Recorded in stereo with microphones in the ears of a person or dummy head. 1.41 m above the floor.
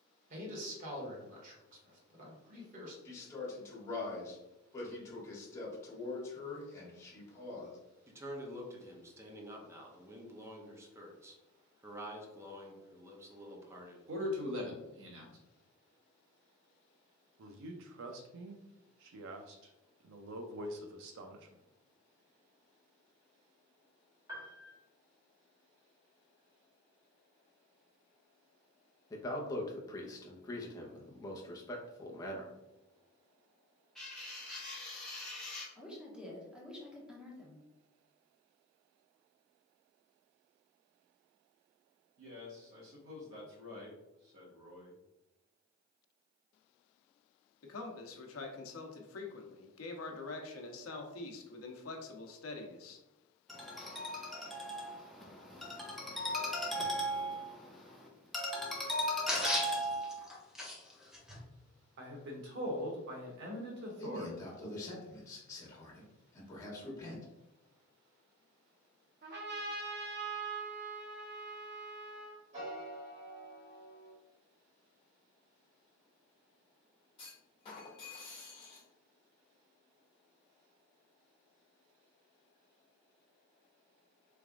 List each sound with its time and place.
0.3 s a man speaking: 45° right (ahead or behind), 1.5 m
3.0 s a man speaking: 20° left (ahead or behind), 1.8 m
8.1 s a man speaking: 15° right (ahead or behind), 0.6 m
14.1 s a man speaking: 75° right (ahead or behind), 1.0 m
17.4 s a man speaking: 70° right (ahead or behind), 0.5 m
24.3 s a piano: 15° right (ahead or behind), 1.1 m
29.1 s a man speaking: 25° left (ahead or behind), 0.8 m
34.0 s cutlery clinking: 5° left (ahead or behind), 1.6 m
35.8 s a woman speaking: centre (ahead or behind), 1.3 m
42.2 s a man speaking: 60° right (ahead or behind), 1.2 m
47.6 s a man speaking: 80° left, 0.8 m
53.5 s a ringtone: 5° left (ahead or behind), 0.7 m
59.3 s a splash: centre (ahead or behind), 0.8 m
62.0 s a man speaking: 65° right (ahead or behind), 1.0 m
64.0 s a man speaking: 25° left (ahead or behind), 1.7 m
69.2 s a trumpet: 50° right (ahead or behind), 0.6 m
72.5 s a piano: 40° right (ahead or behind), 1.8 m
77.2 s a clunk: 35° left (ahead or behind), 1.4 m